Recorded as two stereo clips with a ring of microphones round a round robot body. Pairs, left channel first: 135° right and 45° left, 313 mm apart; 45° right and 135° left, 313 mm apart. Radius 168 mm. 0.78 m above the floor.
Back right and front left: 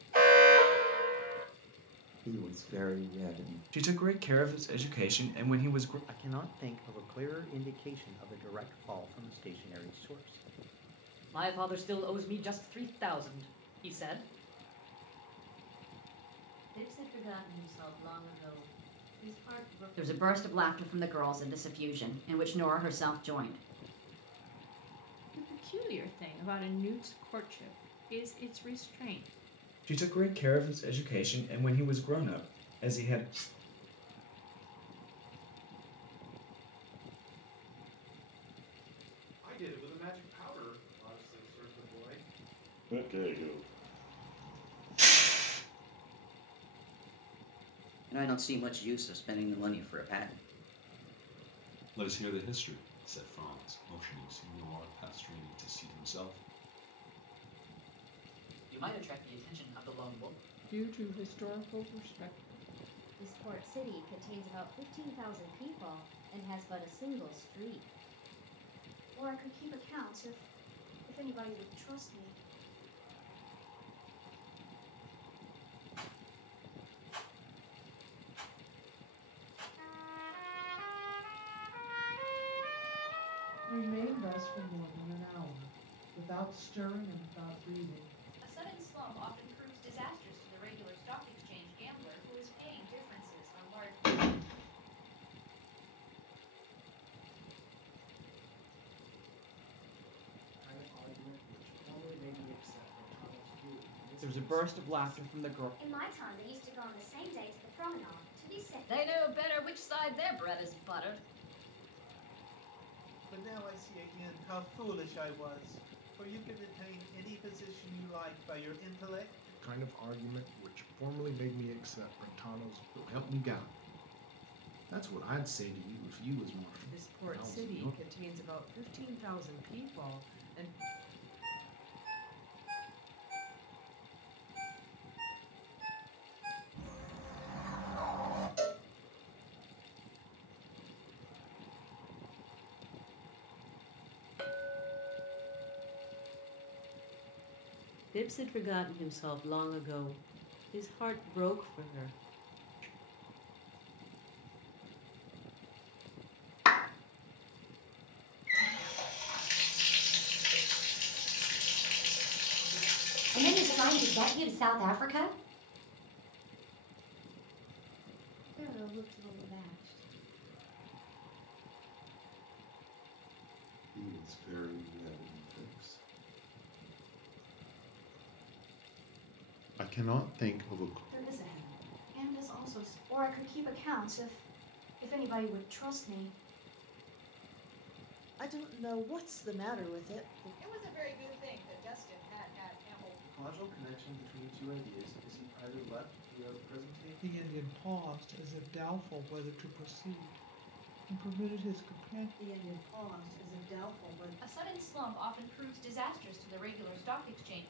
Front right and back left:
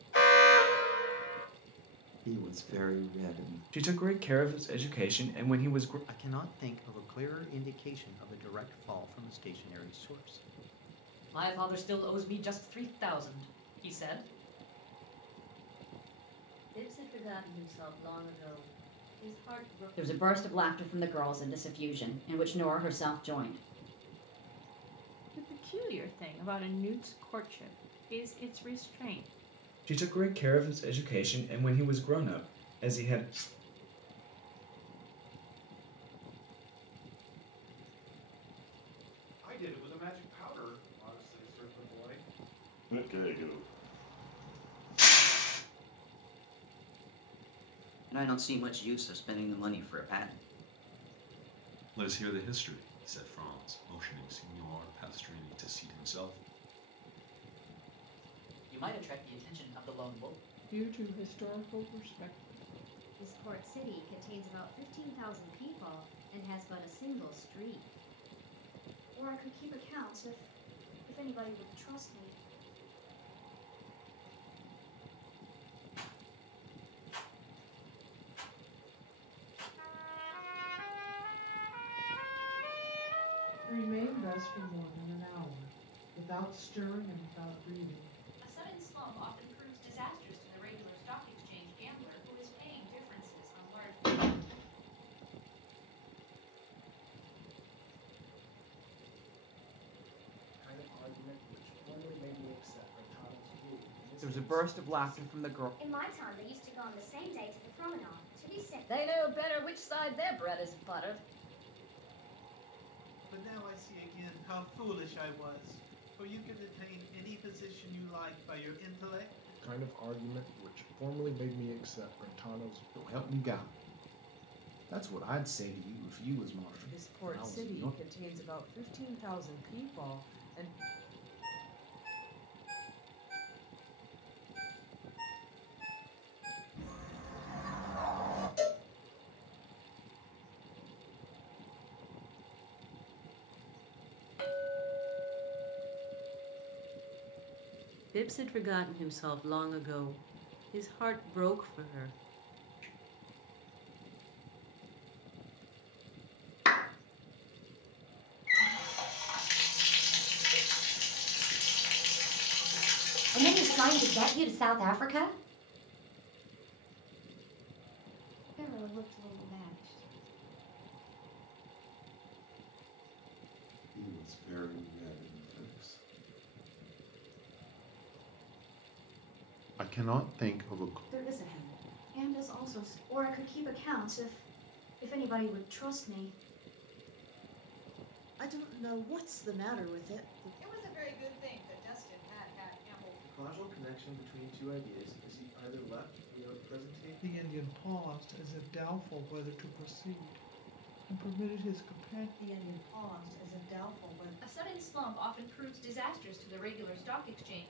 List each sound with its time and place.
0.1 s an alarm: 5° right, 1.1 m
2.2 s a man speaking: 125° left, 0.8 m
3.7 s a man speaking: 50° left, 0.6 m
6.1 s a man speaking: 40° right, 0.6 m
11.3 s a man speaking: 40° right, 1.1 m
16.7 s a woman speaking: 20° left, 3 m
20.0 s a woman speaking: 25° left, 0.7 m
25.4 s a woman speaking: 120° right, 0.7 m
29.9 s a man speaking: 175° right, 0.8 m
33.3 s cutlery clinking: 5° left, 3.5 m
39.4 s a man speaking: 15° right, 1.7 m
42.9 s a rattle: 20° right, 0.8 m
48.1 s a man speaking: 75° right, 0.8 m
52.0 s a man speaking: 160° left, 1.0 m
58.7 s a man speaking: straight ahead, 3.5 m
60.7 s a woman speaking: 100° right, 0.6 m
63.2 s a woman speaking: 30° right, 0.9 m
69.2 s a woman speaking: straight ahead, 2.5 m
76.0 s a rattle: 20° left, 4 m
79.8 s a trumpet: 20° left, 2.5 m
83.7 s a woman speaking: straight ahead, 1.8 m
88.4 s a woman speaking: straight ahead, 3.5 m
94.0 s a thud: 120° right, 0.8 m
100.6 s a man speaking: 5° right, 3 m
104.2 s a woman speaking: 65° left, 0.6 m
105.8 s a man speaking: 10° right, 4 m
108.9 s a woman speaking: 125° right, 0.9 m
113.3 s a man speaking: 55° right, 1.1 m
119.6 s a man speaking: 65° left, 0.7 m
123.0 s a man speaking: 60° left, 0.9 m
126.9 s a woman speaking: 30° left, 0.8 m
130.8 s a ringtone: 35° left, 1.9 m
136.7 s a whoosh: 5° left, 3 m
138.6 s a cowbell: 15° left, 3 m
144.4 s a clink: 10° right, 1.7 m
148.1 s a woman speaking: 170° left, 0.6 m
152.8 s a finger snap: 35° left, 2.5 m
156.7 s a clap: 100° right, 0.7 m
158.5 s a running tap: 70° right, 0.7 m
163.3 s a woman speaking: 45° left, 2 m
168.6 s a woman speaking: 10° right, 3.5 m
173.9 s a man speaking: 5° right, 2 m
179.8 s a man speaking: 145° right, 0.5 m
181.1 s a woman speaking: 40° left, 2.5 m
183.1 s a woman speaking: 5° left, 2.5 m
188.4 s a woman speaking: 140° left, 0.8 m
190.6 s a woman speaking: 20° right, 1.9 m
193.2 s a man speaking: 5° left, 2 m
197.2 s a woman speaking: 5° right, 0.8 m
202.4 s a woman speaking: 10° right, 1.7 m
204.4 s a woman speaking: 15° left, 2 m